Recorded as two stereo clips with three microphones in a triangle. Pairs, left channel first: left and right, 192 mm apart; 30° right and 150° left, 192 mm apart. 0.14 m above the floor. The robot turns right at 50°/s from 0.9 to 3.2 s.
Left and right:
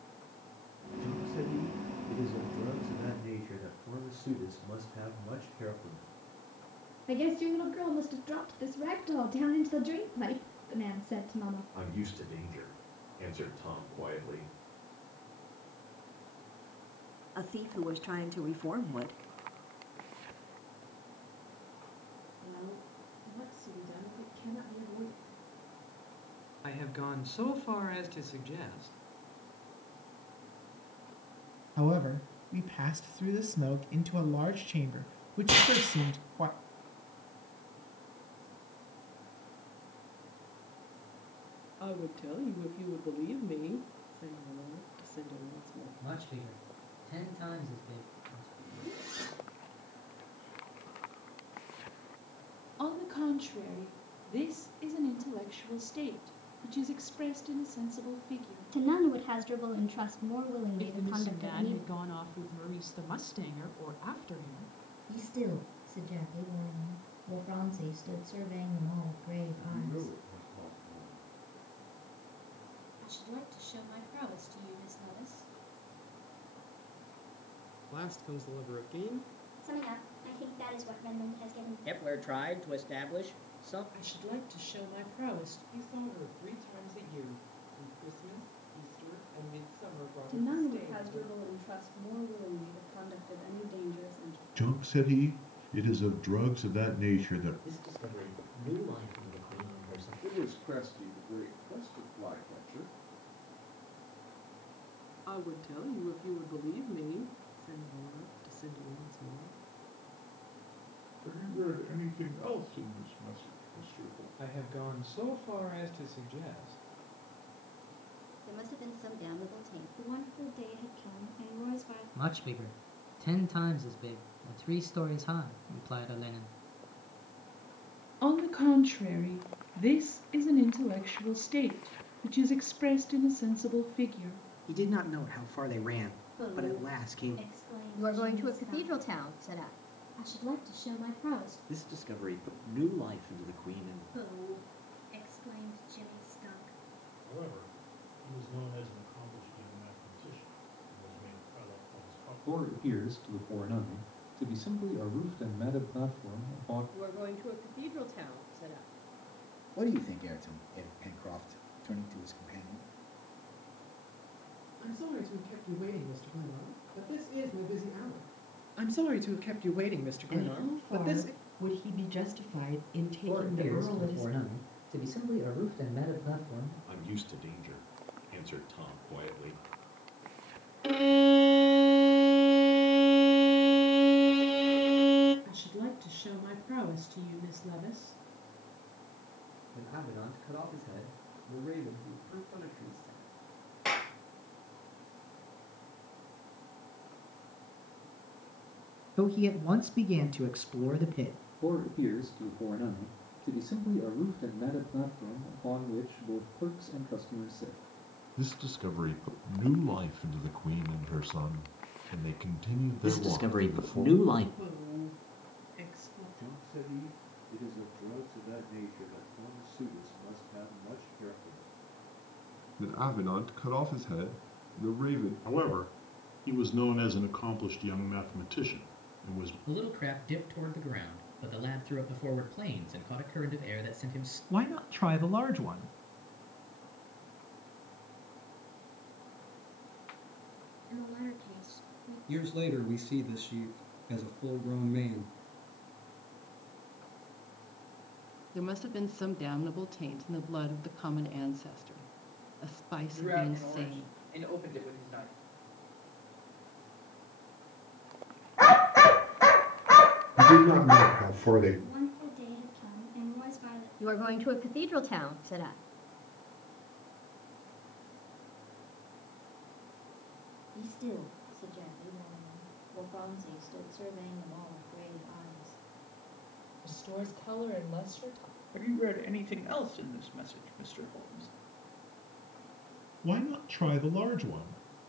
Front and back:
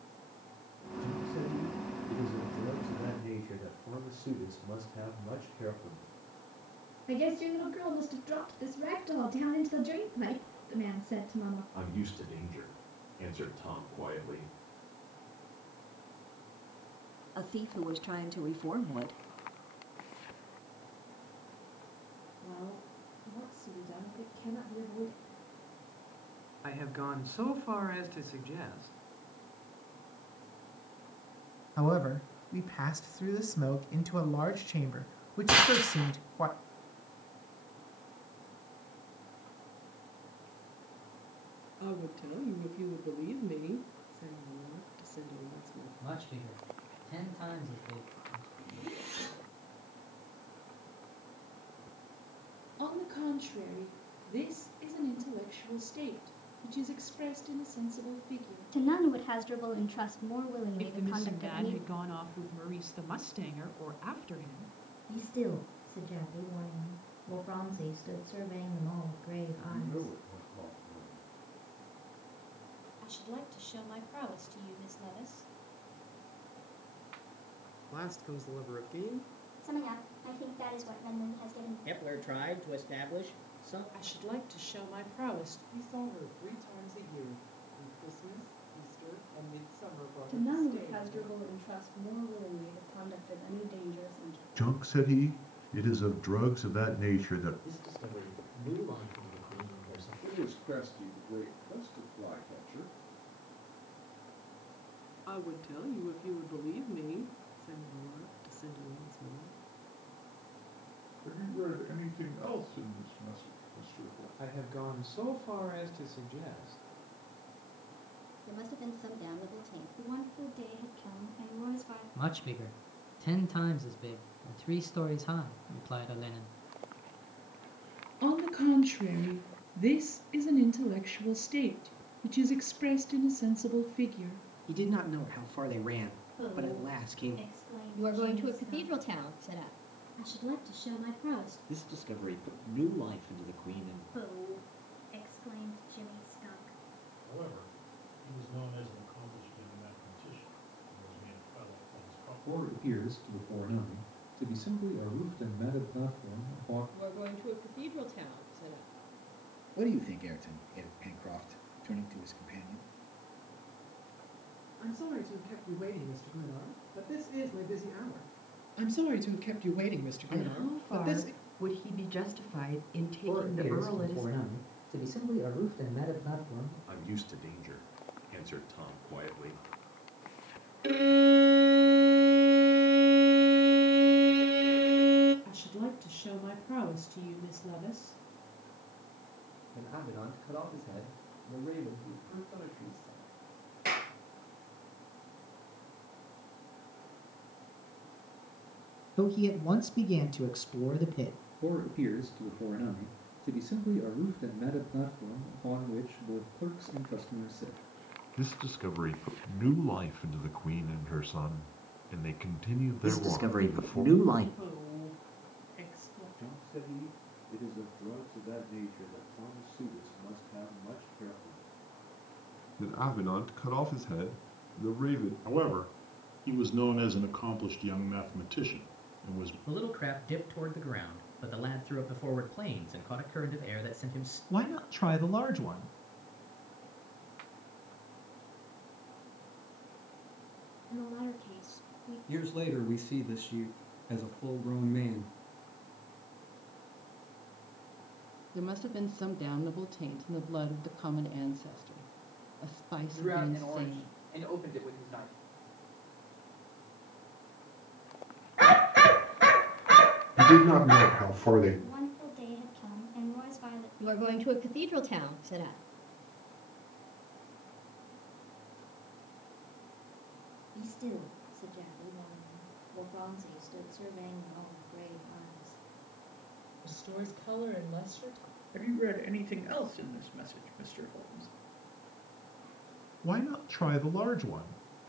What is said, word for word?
Study it is of drugs of that nature that pharmaceutists must have much carefulness. I guess your little girl must have dropped this rag doll down into the drainpipe, the man said to Mama. I'm used to danger, answered Tom quietly. A thief who was trying to reform would. Well, what's to be done if it cannot be avoided? I have gone so far as to suggest. However, we passed through the smoke into a large chamber, which at first seemed quite... I would tell you if you would believe me, said Marilla, descending once more. Much bigger. Ten times as big. On the contrary, this is an intellectual state, which is expressed in a sensible figure. To none would Hasdrubal entrust more willingly if the, the conduct of any... had gone off with Maurice the Mustanger, or after him. Be still, said Jackie warningly, while Francie stood surveying them all with grave eyes. I should like to show my prowess to you, Miss Levis. Last comes the lover of game. Summing up, I think that is what Renland has given. Kepler tried to establish some... I should like to show my prowess. He saw her three times a year, in Christmas, Easter, and Midsummer. To none would Hasdrubal entrust more willingly the conduct of any dangerous enterprise. Junk, said he, it is of drugs of that nature that... This discovery new life into the queen in person. It is Cresty, the great crested flycatcher. I would tell you if you would believe me, said Nora, descending once more. Have you read anything else in this message, Mister Wolf? I have gone so far as to suggest. There must have been some damnable taint. The wonderful day had come, and Roy's wife... Much bigger. Ten times as big, and three stories high, replied Olenin. On the contrary, this is an intellectual state, which is expressed in a sensible figure. He did not note how far they ran, but at last came... Exclaimed you are going to a cathedral town, said Al. I should like to show my prowess. This discovery put new life into the queen and... Boo! Exclaimed Jimmy Skunk. However, he was known as an accomplished mathematician and was made a pilot of his puppet. Or appears, to the foreknowing, to be simply a roofed and matted platform upon... You are going to a cathedral town, said Al. What do you think, Ayrton? added Pencroft, turning to his companion. I'm sorry to have kept you waiting, Mister Glenarm, but this is my busy hour. I'm sorry to have kept you waiting, Mister Glenarm, but this... would he be justified in taking the Earl at his... to be simply a roofed and matted platform? I'm used to danger, answered Tom quietly. I should like to show my prowess to you, Miss Levis. When Abaddon cut off his head, the raven who perched on a tree said, though he at once began to explore the pit. For it appears, to the foreknowing, to be simply a roofed and matted platform upon which both clerks and customers sit. This discovery put new life into the queen and her son, and they continued their this walk. This discovery put new life. Oh, excellent. Junk, said he, it is of drugs of that nature that pharmaceutists must have much carefulness. Then Avenant cut off his head, and the raven... However, he was known as an accomplished young mathematician, and was... The little craft dipped toward the ground, but the lad threw up the forward planes and caught a current of air that sent him... Why not try the large one? In the latter case... We... Years later, we see this youth as a full-grown man. There must have been some damnable taint in the blood of the common ancestor, a spice of the insane. And opened it with his knife. He did not know how far they... A wonderful day had come, and Roy's violet... You are going to a cathedral town, said I. Be still, said Jackie, while Phronsie stood surveying them all with grave eyes. Restores color and luster. Have you read anything else in this message, Mister Holmes? Why not try the large one?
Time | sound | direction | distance
1.0 | a man speaking | 115° left | 5.5 m
7.1 | a woman speaking | 175° left | 3 m
11.7 | a man speaking | 145° right | 5.5 m
17.4 | a woman speaking | 160° right | 1.3 m
22.4 | a woman speaking | 105° right | 5 m
26.6 | a man speaking | 80° left | 1.4 m
31.8 | a man speaking | 90° right | 1.3 m
35.5 | a gunshot | 130° right | 1.9 m
41.8 | a woman speaking | 170° left | 3 m
46.0 | a man speaking | 125° right | 6 m
48.6 | a zipper | 160° right | 3 m
52.8 | a woman speaking | 175° right | 4.5 m
58.7 | a woman speaking | 65° right | 1.3 m
60.8 | a woman speaking | 75° left | 1.1 m
65.1 | a woman speaking | 110° right | 1.8 m
69.7 | a man speaking | 110° right | 6.5 m
73.0 | a woman speaking | 115° right | 3.5 m
77.9 | a man speaking | 40° left | 1.4 m
79.6 | a woman speaking | 135° right | 6 m
81.8 | a man speaking | straight behind | 2 m
83.9 | a woman speaking | 125° right | 3 m
85.7 | a woman speaking | 135° right | 4 m
90.3 | a woman speaking | 150° right | 5.5 m
94.6 | a man speaking | 100° right | 1.6 m
97.6 | a man speaking | 145° right | 7 m
100.2 | a man speaking | 160° right | 3 m
105.3 | a woman speaking | 45° left | 1.5 m
111.2 | a man speaking | 145° right | 2.5 m
114.4 | a man speaking | 140° right | 5 m
118.5 | a woman speaking | 150° right | 1.8 m
120.0 | a woman speaking | 110° left | 1.5 m
122.2 | a man speaking | 60° right | 1.5 m
128.2 | a woman speaking | 170° left | 3 m
134.7 | a man speaking | 135° left | 1.8 m
136.4 | a woman speaking | 160° right | 4.5 m
138.0 | a woman speaking | 150° left | 1.7 m
140.2 | a woman speaking | 165° left | 3.5 m
141.7 | a man speaking | 160° right | 2.5 m
144.1 | a woman speaking | 110° right | 2 m
147.3 | a man speaking | 155° right | 6 m
152.4 | a man speaking | 175° right | 4 m
156.9 | a woman speaking | 165° right | 2 m
159.8 | a man speaking | 160° left | 2.5 m
164.8 | a man speaking | 140° right | 2.5 m
168.8 | a man speaking | 170° right | 2 m
170.3 | a woman speaking | 110° right | 2.0 m
173.3 | a man speaking | 135° right | 5 m
176.9 | a man speaking | 145° right | 2.5 m
180.8 | a violin | straight behind | 1.0 m
185.4 | a woman speaking | 105° right | 3.5 m
189.7 | a man speaking | 125° right | 7.5 m
193.8 | a clap | straight behind | 3 m
199.2 | a man speaking | 20° right | 1.3 m
201.6 | a man speaking | 155° left | 2 m
208.4 | a man speaking | 105° right | 1.1 m
213.0 | a man speaking | 95° left | 1.2 m
214.6 | a woman speaking | 110° right | 2.5 m
216.4 | a man speaking | 110° right | 8 m
222.8 | a man speaking | 70° right | 1.5 m
225.4 | a man speaking | 120° left | 1.5 m
229.7 | a man speaking | 105° right | 2 m
234.5 | a man speaking | 25° right | 1.2 m
240.9 | a woman speaking | 100° right | 2.5 m
242.3 | a man speaking | 110° right | 3 m
248.5 | a woman speaking | 175° left | 1.2 m
253.1 | a man speaking | 130° right | 8.5 m
258.6 | a dog barking | 165° left | 1.4 m
260.4 | a man speaking | 125° right | 8.5 m
261.8 | a woman speaking | 115° right | 4.5 m
264.0 | a woman speaking | 165° left | 1.3 m
270.8 | a woman speaking | 170° right | 4.5 m
276.8 | a woman speaking | 155° left | 4.5 m
278.7 | a man speaking | 135° left | 2 m
283.2 | a man speaking | 90° right | 1.6 m